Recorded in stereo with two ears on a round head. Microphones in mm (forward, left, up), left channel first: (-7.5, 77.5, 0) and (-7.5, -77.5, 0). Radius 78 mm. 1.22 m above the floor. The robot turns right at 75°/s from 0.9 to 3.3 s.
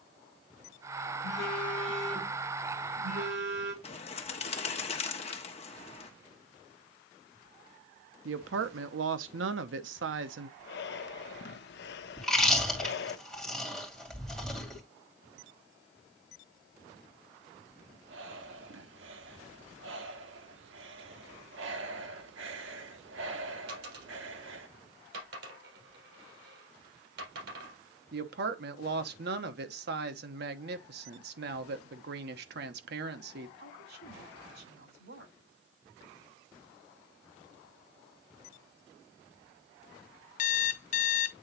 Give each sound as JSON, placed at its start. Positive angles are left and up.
{"t": 1.2, "sound": "a phone buzzing", "azimuth_deg": 95, "distance_m": 3.5}
{"t": 3.8, "sound": "a bird", "side_deg": 35, "distance_m": 1.2}
{"t": 8.2, "sound": "a woman speaking", "side_deg": -75, "distance_m": 0.6}
{"t": 10.6, "sound": "breathing", "side_deg": 65, "distance_m": 0.6}
{"t": 12.2, "sound": "chewing", "side_deg": 5, "distance_m": 3.0}
{"t": 18.0, "sound": "breathing", "side_deg": -75, "distance_m": 1.4}
{"t": 23.7, "sound": "a dropped coin", "side_deg": -70, "distance_m": 3.5}
{"t": 28.1, "sound": "a woman speaking", "side_deg": -65, "distance_m": 1.0}
{"t": 33.6, "sound": "a woman speaking", "side_deg": -70, "distance_m": 7.0}
{"t": 40.4, "sound": "an alarm clock", "side_deg": 45, "distance_m": 0.6}